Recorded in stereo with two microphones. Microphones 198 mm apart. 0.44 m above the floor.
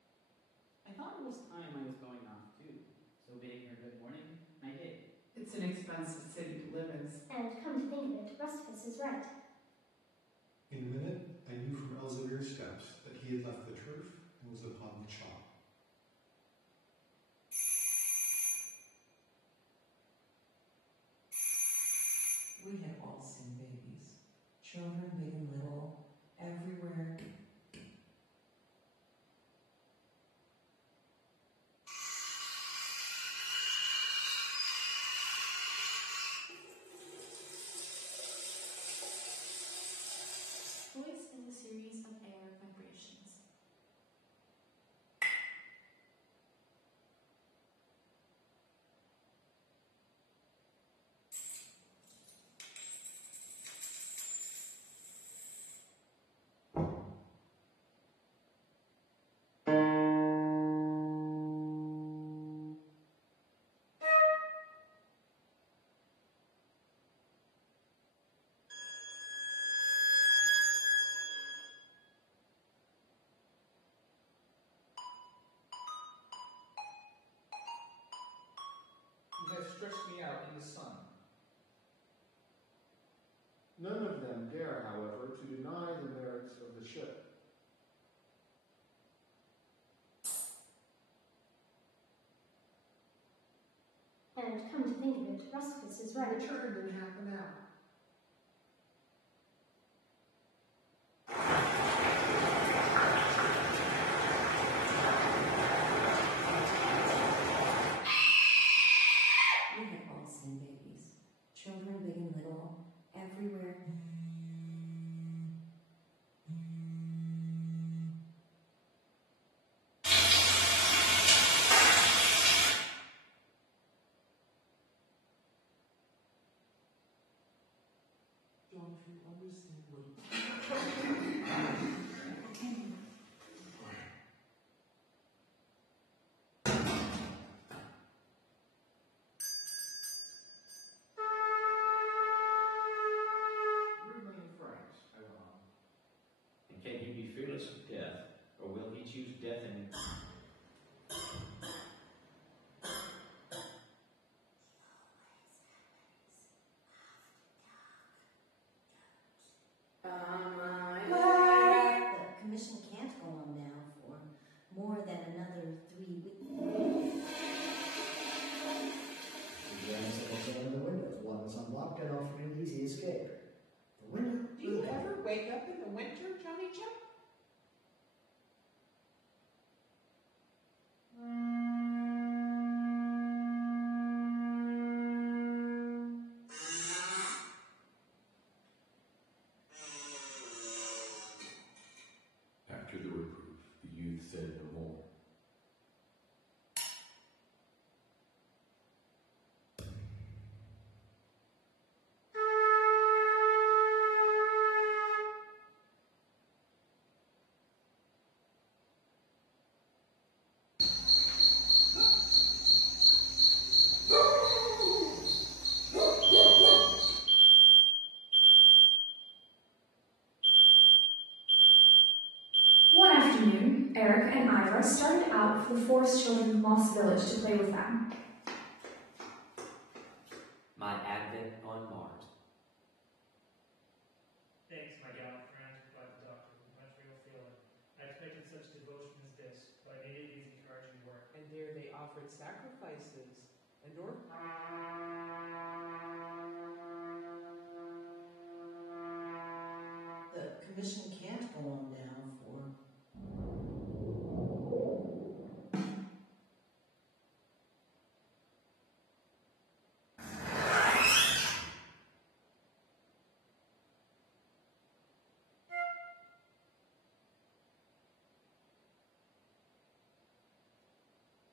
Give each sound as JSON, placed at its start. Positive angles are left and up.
{"t": 0.8, "sound": "a man speaking", "side_deg": -40, "distance_m": 1.1}
{"t": 5.3, "sound": "a woman speaking", "side_deg": -15, "distance_m": 1.9}
{"t": 7.3, "sound": "a woman speaking", "side_deg": -10, "distance_m": 1.8}
{"t": 10.7, "sound": "a man speaking", "side_deg": -45, "distance_m": 1.2}
{"t": 17.5, "sound": "a doorbell", "side_deg": 35, "distance_m": 1.7}
{"t": 22.6, "sound": "a woman speaking", "side_deg": 30, "distance_m": 1.9}
{"t": 27.2, "sound": "dripping", "side_deg": 0, "distance_m": 1.4}
{"t": 31.9, "sound": "cutlery clinking", "side_deg": 0, "distance_m": 0.9}
{"t": 36.5, "sound": "a running tap", "side_deg": 10, "distance_m": 0.7}
{"t": 40.9, "sound": "a woman speaking", "side_deg": 10, "distance_m": 0.9}
{"t": 45.2, "sound": "tapping", "side_deg": -5, "distance_m": 1.2}
{"t": 51.3, "sound": "a dropped coin", "side_deg": 70, "distance_m": 1.1}
{"t": 56.7, "sound": "knocking", "side_deg": -10, "distance_m": 1.1}
{"t": 59.7, "sound": "a guitar", "side_deg": 5, "distance_m": 0.6}
{"t": 64.0, "sound": "a flute", "side_deg": -70, "distance_m": 0.6}
{"t": 68.7, "sound": "a violin", "side_deg": 5, "distance_m": 0.9}
{"t": 75.0, "sound": "a ringtone", "side_deg": 50, "distance_m": 0.6}
{"t": 79.4, "sound": "a man speaking", "side_deg": -40, "distance_m": 1.5}
{"t": 83.8, "sound": "a man speaking", "side_deg": 20, "distance_m": 0.8}
{"t": 90.2, "sound": "a dropped coin", "side_deg": -10, "distance_m": 1.2}
{"t": 94.4, "sound": "a woman speaking", "side_deg": 20, "distance_m": 0.8}
{"t": 96.2, "sound": "a woman speaking", "side_deg": -35, "distance_m": 1.7}
{"t": 101.3, "sound": "boiling", "side_deg": 50, "distance_m": 1.7}
{"t": 108.0, "sound": "a scream", "side_deg": 10, "distance_m": 2.0}
{"t": 109.7, "sound": "a woman speaking", "side_deg": -25, "distance_m": 1.2}
{"t": 113.8, "sound": "a phone buzzing", "side_deg": -25, "distance_m": 0.7}
{"t": 120.0, "sound": "frying", "side_deg": 0, "distance_m": 1.7}
{"t": 121.7, "sound": "a clap", "side_deg": 15, "distance_m": 0.5}
{"t": 128.7, "sound": "a woman speaking", "side_deg": -20, "distance_m": 1.2}
{"t": 130.2, "sound": "throat clearing", "side_deg": 5, "distance_m": 1.4}
{"t": 136.7, "sound": "a clunk", "side_deg": 20, "distance_m": 1.1}
{"t": 139.4, "sound": "a doorbell", "side_deg": 0, "distance_m": 1.5}
{"t": 141.2, "sound": "a trumpet", "side_deg": 15, "distance_m": 0.9}
{"t": 144.0, "sound": "a man speaking", "side_deg": -50, "distance_m": 1.9}
{"t": 146.7, "sound": "a man speaking", "side_deg": 10, "distance_m": 1.2}
{"t": 149.9, "sound": "a cough", "side_deg": -10, "distance_m": 1.4}
{"t": 154.6, "sound": "whispering", "side_deg": 25, "distance_m": 1.2}
{"t": 160.0, "sound": "singing", "side_deg": -50, "distance_m": 0.5}
{"t": 162.1, "sound": "a woman speaking", "side_deg": 5, "distance_m": 1.0}
{"t": 166.4, "sound": "a toilet flushing", "side_deg": -5, "distance_m": 0.5}
{"t": 169.5, "sound": "a man speaking", "side_deg": -45, "distance_m": 1.4}
{"t": 174.6, "sound": "a woman speaking", "side_deg": -5, "distance_m": 1.0}
{"t": 181.1, "sound": "a flute", "side_deg": 15, "distance_m": 1.9}
{"t": 186.5, "sound": "a squeak", "side_deg": -35, "distance_m": 2.0}
{"t": 192.7, "sound": "a man speaking", "side_deg": 30, "distance_m": 1.0}
{"t": 196.8, "sound": "breaking glass", "side_deg": 65, "distance_m": 0.7}
{"t": 199.8, "sound": "a thud", "side_deg": 50, "distance_m": 0.5}
{"t": 202.3, "sound": "a trumpet", "side_deg": 70, "distance_m": 1.1}
{"t": 210.8, "sound": "a dog barking", "side_deg": -50, "distance_m": 1.6}
{"t": 216.2, "sound": "a fire alarm", "side_deg": -10, "distance_m": 1.9}
{"t": 222.9, "sound": "a woman speaking", "side_deg": -20, "distance_m": 1.8}
{"t": 228.1, "sound": "running footsteps", "side_deg": 0, "distance_m": 1.1}
{"t": 230.8, "sound": "a man speaking", "side_deg": 0, "distance_m": 0.8}
{"t": 234.7, "sound": "a man speaking", "side_deg": 50, "distance_m": 1.5}
{"t": 241.3, "sound": "a woman speaking", "side_deg": -15, "distance_m": 0.8}
{"t": 244.3, "sound": "a trumpet", "side_deg": 20, "distance_m": 1.8}
{"t": 250.3, "sound": "a woman speaking", "side_deg": -45, "distance_m": 0.9}
{"t": 253.1, "sound": "a splash", "side_deg": -60, "distance_m": 1.0}
{"t": 255.7, "sound": "a snare drum", "side_deg": -5, "distance_m": 0.6}
{"t": 260.2, "sound": "a zipper", "side_deg": 10, "distance_m": 1.0}
{"t": 265.7, "sound": "a flute", "side_deg": -75, "distance_m": 0.6}